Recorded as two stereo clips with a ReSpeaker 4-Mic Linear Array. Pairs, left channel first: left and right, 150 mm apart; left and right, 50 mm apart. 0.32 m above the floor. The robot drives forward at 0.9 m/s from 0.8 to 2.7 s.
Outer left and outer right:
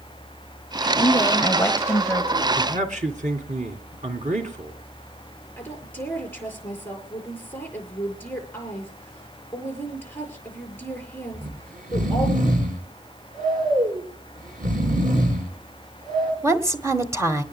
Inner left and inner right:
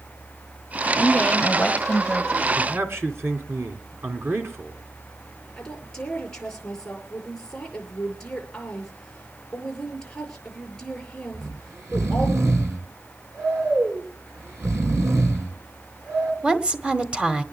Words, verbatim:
One day my wife converted. Perhaps you think me ungrateful. I don't dare to trust myself within sight of your dear eyes, or within touch of your dear hands, with all the... Once upon a time,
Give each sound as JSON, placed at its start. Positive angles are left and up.
{"t": 1.0, "sound": "a woman speaking", "side_deg": 25, "distance_m": 1.1}
{"t": 2.5, "sound": "a man speaking", "side_deg": -60, "distance_m": 2.5}
{"t": 5.6, "sound": "a woman speaking", "side_deg": 15, "distance_m": 6.0}
{"t": 11.3, "sound": "snoring", "side_deg": -65, "distance_m": 3.5}
{"t": 16.4, "sound": "a woman speaking", "side_deg": -20, "distance_m": 1.5}